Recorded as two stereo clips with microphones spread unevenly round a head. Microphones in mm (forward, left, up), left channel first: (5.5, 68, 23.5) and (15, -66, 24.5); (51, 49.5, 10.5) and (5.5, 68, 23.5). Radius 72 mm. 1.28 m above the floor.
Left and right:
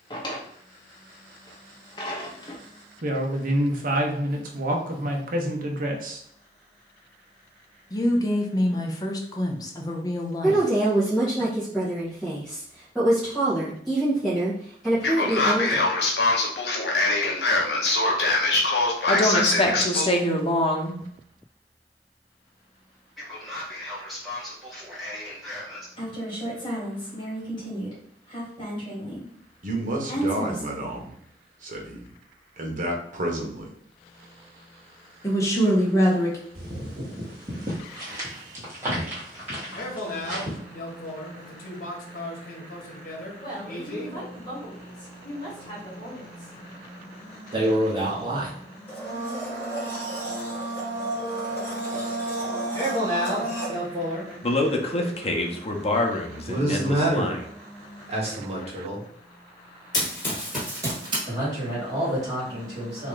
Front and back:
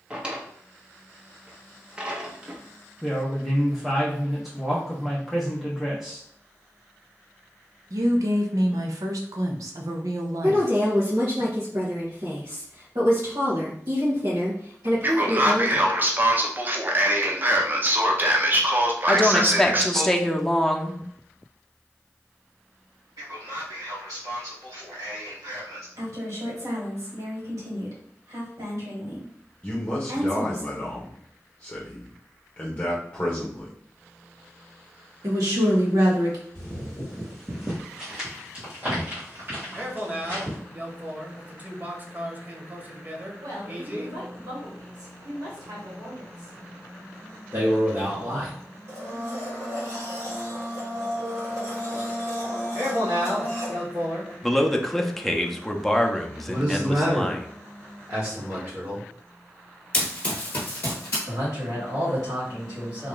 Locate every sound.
0.1 s a drawer: 135° left, 0.7 m
3.0 s a woman speaking: 110° right, 0.9 m
7.9 s a woman speaking: 160° left, 0.7 m
10.4 s a woman speaking: 175° right, 1.3 m
15.0 s a man speaking: 110° left, 0.7 m
19.1 s a woman speaking: 50° left, 0.8 m
23.2 s a man speaking: 175° right, 1.9 m
26.0 s a woman speaking: 150° left, 2.0 m
29.6 s a man speaking: 80° right, 1.1 m
35.2 s a woman speaking: 165° left, 0.9 m
36.5 s footsteps: 85° right, 1.4 m; by 40.6 s 170° right, 2.5 m
39.7 s a man speaking: 100° left, 1.1 m
43.4 s a woman speaking: 155° left, 1.9 m
47.5 s a man speaking: 140° right, 1.3 m
48.9 s a blender: 170° left, 1.6 m
52.7 s a man speaking: 150° right, 1.8 m
54.4 s a man speaking: 55° left, 0.7 m
56.5 s a man speaking: 130° right, 1.4 m
59.9 s running footsteps: 50° left, 1.5 m; by 61.2 s 65° right, 1.5 m
61.3 s a man speaking: 155° right, 2.0 m